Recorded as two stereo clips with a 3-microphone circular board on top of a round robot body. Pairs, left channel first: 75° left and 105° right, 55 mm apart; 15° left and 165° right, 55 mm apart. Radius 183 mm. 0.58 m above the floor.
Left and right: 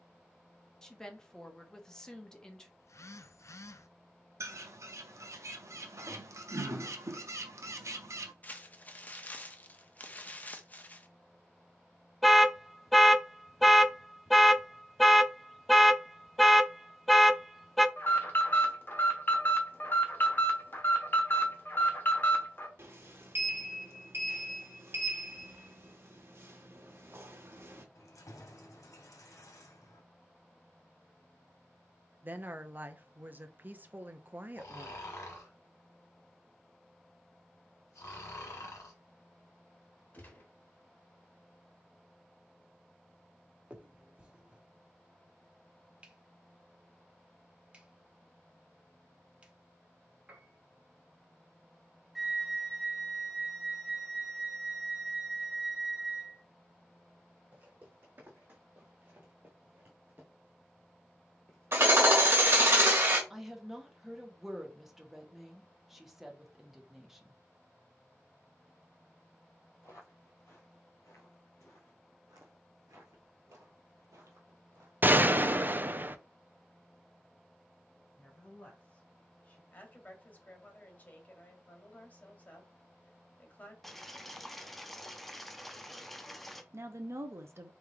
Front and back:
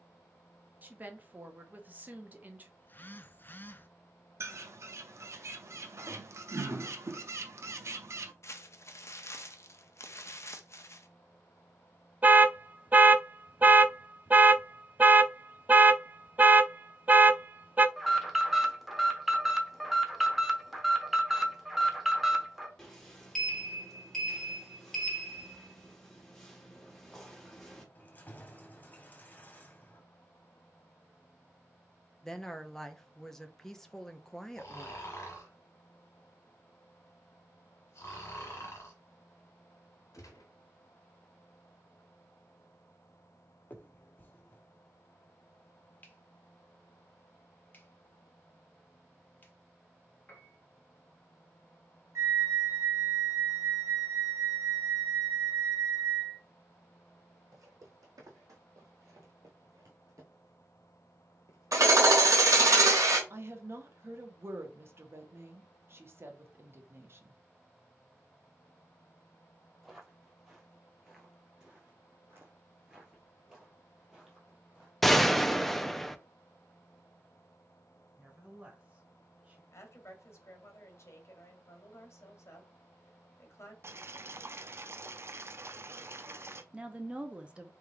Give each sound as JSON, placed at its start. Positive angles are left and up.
{"t": 0.8, "sound": "a woman speaking", "azimuth_deg": 150, "distance_m": 1.3}
{"t": 2.8, "sound": "a phone buzzing", "azimuth_deg": 65, "distance_m": 0.7}
{"t": 4.4, "sound": "a bird", "azimuth_deg": -130, "distance_m": 0.7}
{"t": 8.4, "sound": "crumpling", "azimuth_deg": 20, "distance_m": 1.0}
{"t": 12.2, "sound": "an alarm", "azimuth_deg": 165, "distance_m": 0.7}
{"t": 18.0, "sound": "an alarm", "azimuth_deg": 110, "distance_m": 1.6}
{"t": 22.8, "sound": "a sliding door", "azimuth_deg": -65, "distance_m": 1.3}
{"t": 27.9, "sound": "keys jangling", "azimuth_deg": 75, "distance_m": 1.3}
{"t": 32.2, "sound": "a woman speaking", "azimuth_deg": -60, "distance_m": 1.0}
{"t": 34.6, "sound": "snoring", "azimuth_deg": 50, "distance_m": 1.1}
{"t": 40.1, "sound": "a gunshot", "azimuth_deg": 20, "distance_m": 1.5}
{"t": 43.7, "sound": "a finger snap", "azimuth_deg": -40, "distance_m": 1.2}
{"t": 50.3, "sound": "a piano", "azimuth_deg": -40, "distance_m": 1.2}
{"t": 52.1, "sound": "a flute", "azimuth_deg": 170, "distance_m": 0.7}
{"t": 57.5, "sound": "footsteps", "azimuth_deg": -165, "distance_m": 2.0}
{"t": 61.7, "sound": "hammering", "azimuth_deg": -150, "distance_m": 1.8}
{"t": 63.3, "sound": "a woman speaking", "azimuth_deg": 170, "distance_m": 1.5}
{"t": 69.8, "sound": "footsteps", "azimuth_deg": 110, "distance_m": 1.5}
{"t": 75.0, "sound": "a gunshot", "azimuth_deg": -70, "distance_m": 0.7}
{"t": 78.2, "sound": "a woman speaking", "azimuth_deg": 130, "distance_m": 2.5}
{"t": 79.7, "sound": "a woman speaking", "azimuth_deg": 20, "distance_m": 1.9}
{"t": 83.8, "sound": "boiling", "azimuth_deg": 160, "distance_m": 0.7}
{"t": 86.7, "sound": "a woman speaking", "azimuth_deg": -100, "distance_m": 0.8}